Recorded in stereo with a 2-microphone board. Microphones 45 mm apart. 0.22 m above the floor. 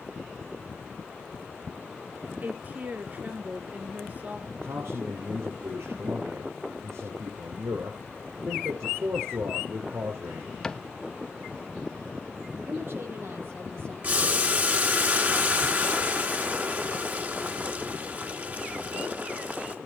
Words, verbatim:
A tear trembled in her soft. Thompson made winds of British Columbia, and some people in Europe think that the forest rock will cause rain.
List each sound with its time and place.
2.4 s a woman speaking: 35° right (ahead or behind), 5 m
4.6 s a man speaking: 75° right (ahead or behind), 5.5 m
10.6 s a cupboard door: 10° left (ahead or behind), 1.2 m
12.7 s a woman speaking: 65° right (ahead or behind), 6.5 m
14.0 s boiling: 35° right (ahead or behind), 3 m